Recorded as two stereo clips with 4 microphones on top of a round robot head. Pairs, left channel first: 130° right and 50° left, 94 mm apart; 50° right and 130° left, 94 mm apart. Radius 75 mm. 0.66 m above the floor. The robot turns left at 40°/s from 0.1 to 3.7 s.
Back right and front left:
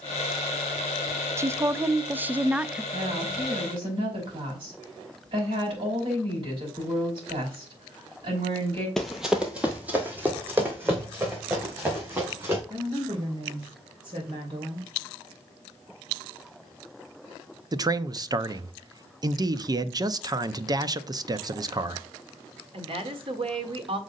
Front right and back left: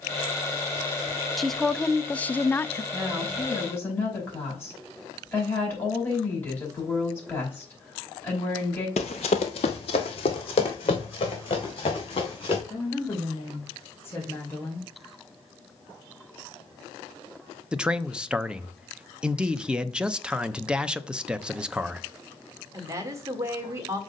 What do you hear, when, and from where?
1.4 s a woman speaking: 40° left, 0.5 m; by 2.8 s 20° right, 0.5 m
2.9 s a woman speaking: 50° left, 5 m; by 8.9 s 20° left, 5 m
9.0 s running footsteps: 45° right, 0.8 m; by 12.6 s 15° right, 3.5 m
12.7 s a woman speaking: 15° left, 2 m
17.7 s a man speaking: 55° left, 0.7 m
22.7 s a woman speaking: 75° left, 1.7 m